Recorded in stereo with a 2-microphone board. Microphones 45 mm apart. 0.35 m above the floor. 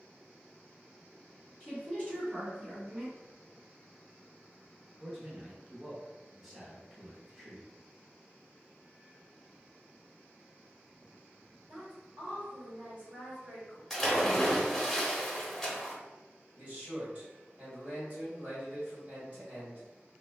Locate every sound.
1.6 s a woman speaking: 25° left (ahead or behind), 1.6 m
5.0 s a man speaking: 5° left (ahead or behind), 1.1 m
11.7 s a woman speaking: 35° right (ahead or behind), 1.5 m
13.9 s a splash: 5° left (ahead or behind), 0.7 m
16.6 s a man speaking: 35° right (ahead or behind), 1.4 m